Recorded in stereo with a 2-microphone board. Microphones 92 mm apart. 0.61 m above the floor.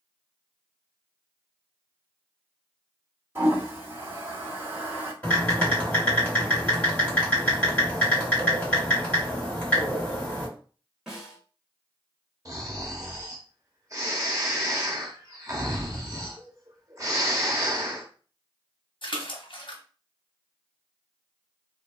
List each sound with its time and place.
3.4 s a toilet flushing: 30° right (ahead or behind), 1.3 m
5.2 s typing on a keyboard: 15° left (ahead or behind), 1.9 m
11.1 s a snare drum: 5° right (ahead or behind), 1.3 m
12.4 s snoring: 35° right (ahead or behind), 0.8 m
19.0 s a splash: 60° left (ahead or behind), 0.9 m